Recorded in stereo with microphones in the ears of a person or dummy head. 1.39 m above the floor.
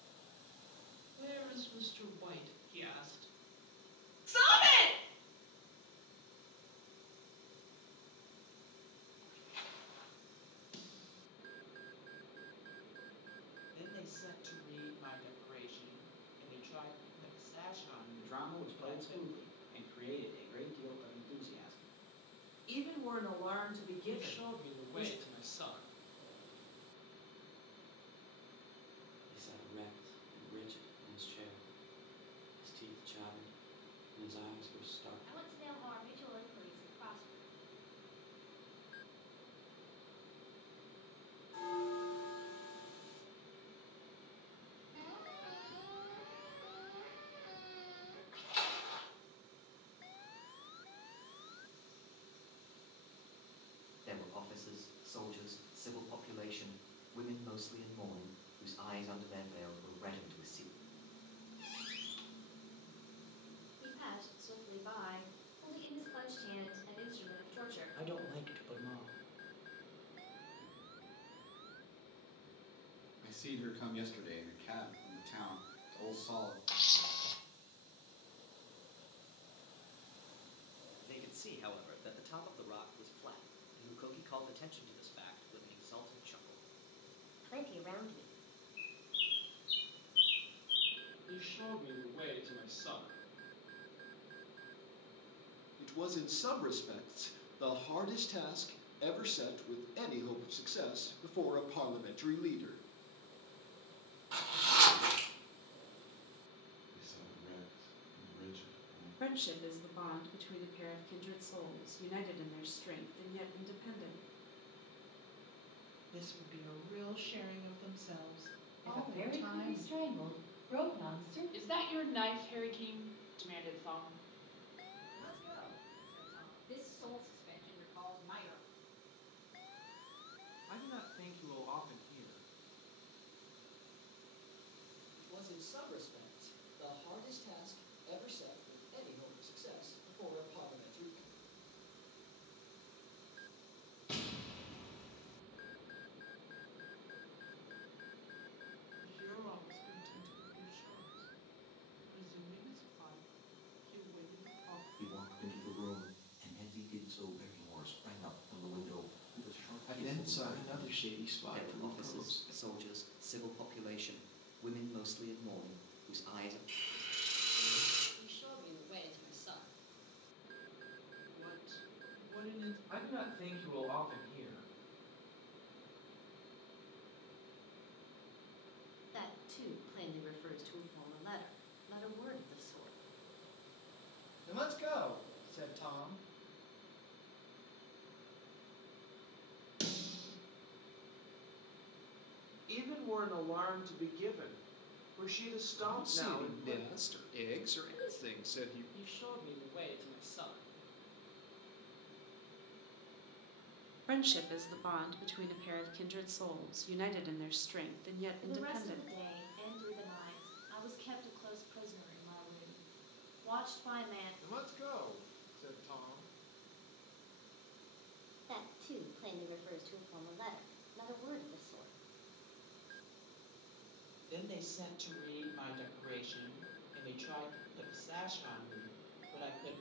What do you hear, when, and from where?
1.2 s a woman speaking: 40° right (ahead or behind), 1.4 m
4.3 s a shout: 20° left (ahead or behind), 2 m
9.2 s a splash: 45° left (ahead or behind), 1.4 m
10.7 s a snare drum: 5° left (ahead or behind), 1.6 m
13.8 s a woman speaking: 85° left, 0.9 m
18.2 s a man speaking: 15° left (ahead or behind), 1.3 m
22.7 s a woman speaking: 30° left (ahead or behind), 1.7 m
24.1 s a man speaking: 75° left (ahead or behind), 1.0 m
29.3 s a man speaking: 25° right (ahead or behind), 0.8 m
35.3 s a woman speaking: centre (ahead or behind), 1.0 m
41.5 s a bell: 65° left (ahead or behind), 1.0 m
45.0 s a squeak: 65° right (ahead or behind), 0.9 m
48.3 s a splash: 50° left (ahead or behind), 1.0 m
54.0 s a man speaking: 5° left (ahead or behind), 1.9 m
60.7 s a squeak: 55° left (ahead or behind), 0.7 m
63.8 s a woman speaking: 45° left (ahead or behind), 1.3 m
68.0 s a man speaking: 5° right (ahead or behind), 0.6 m
73.2 s a man speaking: 60° left (ahead or behind), 1.3 m
76.7 s a camera shutter: 25° left (ahead or behind), 0.6 m
81.0 s a man speaking: 60° left (ahead or behind), 0.8 m
87.4 s a woman speaking: 10° left (ahead or behind), 1.0 m
88.8 s a bird: 70° left (ahead or behind), 0.6 m
91.3 s a man speaking: 25° left (ahead or behind), 1.8 m
95.8 s a man speaking: 55° left (ahead or behind), 0.7 m
104.3 s a zipper: 70° right (ahead or behind), 0.7 m
106.9 s a man speaking: 35° left (ahead or behind), 2 m
109.2 s a woman speaking: 40° left (ahead or behind), 0.6 m
116.1 s a woman speaking: 40° right (ahead or behind), 0.9 m
118.8 s a woman speaking: 30° left (ahead or behind), 2.5 m
121.5 s a woman speaking: 5° left (ahead or behind), 1.3 m
125.1 s a man speaking: 25° left (ahead or behind), 2.5 m
126.7 s a woman speaking: 60° left (ahead or behind), 1.3 m
130.7 s a man speaking: 60° left (ahead or behind), 0.5 m
135.2 s a man speaking: 30° right (ahead or behind), 1.4 m
141.2 s an explosion: 45° left (ahead or behind), 0.8 m
144.1 s an explosion: 5° left (ahead or behind), 0.8 m
149.0 s a woman speaking: 70° right (ahead or behind), 0.6 m
155.0 s a man speaking: 20° left (ahead or behind), 2.5 m
159.9 s a man speaking: 30° left (ahead or behind), 0.6 m
161.5 s a man speaking: 40° right (ahead or behind), 0.8 m
166.7 s a hiss: 40° right (ahead or behind), 1.3 m
168.2 s a man speaking: 45° right (ahead or behind), 1.0 m
171.3 s a woman speaking: 55° right (ahead or behind), 0.5 m
172.9 s a man speaking: 5° right (ahead or behind), 1.4 m
179.1 s a woman speaking: 65° left (ahead or behind), 0.8 m
184.5 s a man speaking: 30° left (ahead or behind), 1.2 m
189.8 s a snare drum: 30° right (ahead or behind), 1.2 m
192.7 s a woman speaking: 15° right (ahead or behind), 0.8 m
195.8 s a man speaking: 40° left (ahead or behind), 0.5 m
198.9 s a man speaking: 45° left (ahead or behind), 0.6 m
204.1 s a woman speaking: 55° right (ahead or behind), 0.5 m
208.4 s a woman speaking: 70° right (ahead or behind), 0.6 m
214.4 s a man speaking: 45° left (ahead or behind), 0.6 m
218.5 s a woman speaking: 25° right (ahead or behind), 0.7 m
224.3 s a woman speaking: 25° right (ahead or behind), 1.4 m